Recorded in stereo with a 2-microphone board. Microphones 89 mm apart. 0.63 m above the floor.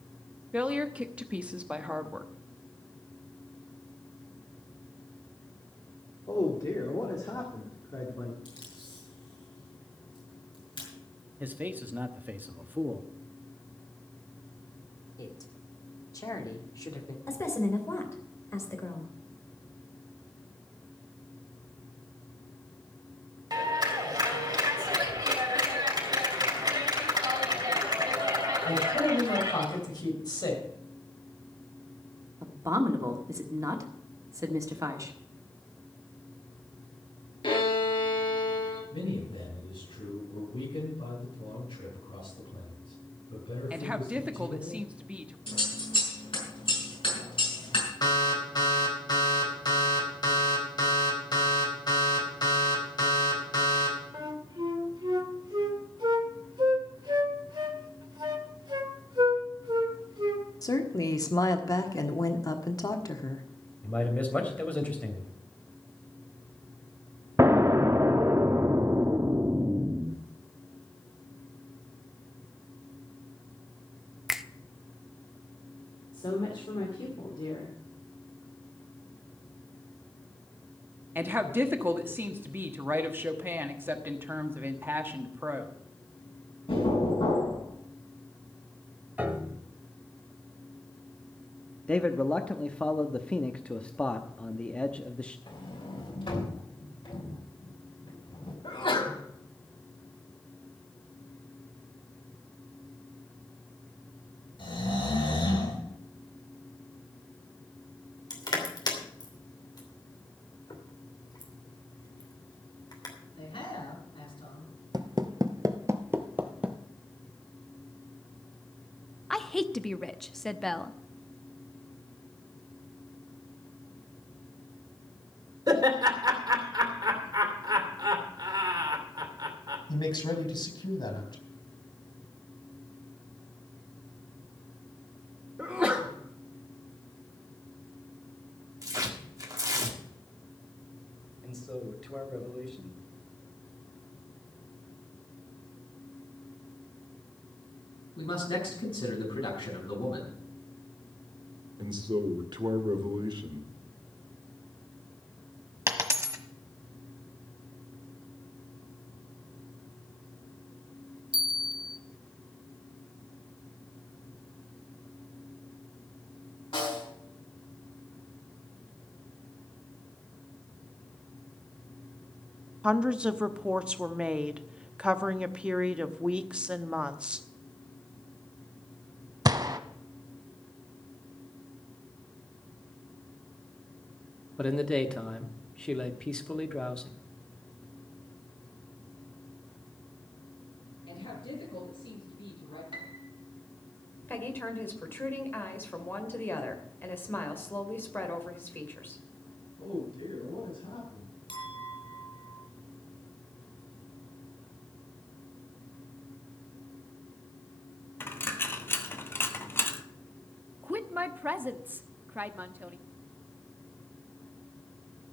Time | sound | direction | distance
0.5 | a woman speaking | 15° right (ahead or behind) | 0.9 m
6.3 | a man speaking | 40° left (ahead or behind) | 1.8 m
8.4 | tape being pulled | 70° left (ahead or behind) | 6.5 m
11.4 | a man speaking | 20° right (ahead or behind) | 1.0 m
15.2 | a man speaking | 40° left (ahead or behind) | 1.9 m
17.3 | a woman speaking | 30° left (ahead or behind) | 2.5 m
23.5 | a clap | 50° right (ahead or behind) | 4.5 m
28.6 | a man speaking | 50° left (ahead or behind) | 4 m
32.4 | a woman speaking | 35° right (ahead or behind) | 1.6 m
37.4 | a violin | 75° left (ahead or behind) | 3.5 m
38.9 | a man speaking | 80° left | 8 m
43.7 | a woman speaking | 15° right (ahead or behind) | 1.1 m
45.5 | scissors | 80° left | 6 m
48.0 | an alarm | 50° left (ahead or behind) | 4.5 m
54.1 | a flute | 60° right (ahead or behind) | 1.9 m
60.6 | a woman speaking | 45° left (ahead or behind) | 1.3 m
63.8 | a man speaking | 15° left (ahead or behind) | 2.5 m
67.4 | an explosion | 35° right (ahead or behind) | 0.7 m
74.3 | a finger snap | 5° right (ahead or behind) | 0.7 m
76.1 | a woman speaking | 60° left (ahead or behind) | 2.5 m
81.2 | a woman speaking | 25° right (ahead or behind) | 1.3 m
86.7 | knocking | 80° left | 5 m
89.2 | a piano | 20° right (ahead or behind) | 1.6 m
91.9 | a man speaking | 15° left (ahead or behind) | 0.8 m
95.5 | a sliding door | 70° left (ahead or behind) | 3.5 m
98.6 | a sneeze | 75° left (ahead or behind) | 4.5 m
104.6 | snoring | 70° left (ahead or behind) | 9.5 m
108.3 | crushing | 50° left (ahead or behind) | 3 m
113.3 | a man speaking | 85° left | 7.5 m
114.9 | footsteps | 50° right (ahead or behind) | 0.9 m
119.3 | a woman speaking | 5° left (ahead or behind) | 0.6 m
125.7 | laughter | 45° right (ahead or behind) | 2.5 m
129.9 | a man speaking | 60° left (ahead or behind) | 3.5 m
135.6 | a sneeze | 15° right (ahead or behind) | 1.3 m
138.8 | tearing paper | 40° right (ahead or behind) | 1.6 m
141.4 | a man speaking | 5° left (ahead or behind) | 3 m
148.2 | a man speaking | 75° left (ahead or behind) | 5.5 m
151.8 | a man speaking | 60° right (ahead or behind) | 1.8 m
155.9 | a dropped coin | 35° right (ahead or behind) | 1.3 m
161.3 | a bell | 75° right (ahead or behind) | 0.9 m
166.7 | a snare drum | 80° left | 5 m
172.8 | a woman speaking | 10° right (ahead or behind) | 0.8 m
179.4 | a gunshot | 45° right (ahead or behind) | 0.7 m
184.6 | a man speaking | 10° left (ahead or behind) | 1.2 m
191.1 | a woman speaking | 80° left | 9 m
192.9 | a piano | 75° right (ahead or behind) | 3.5 m
194.3 | a woman speaking | 25° left (ahead or behind) | 1.9 m
199.8 | a man speaking | 80° left | 8.5 m
201.5 | a clink | 75° left (ahead or behind) | 5.5 m
208.2 | a dropped coin | 25° left (ahead or behind) | 0.8 m
210.8 | a woman speaking | 20° right (ahead or behind) | 0.7 m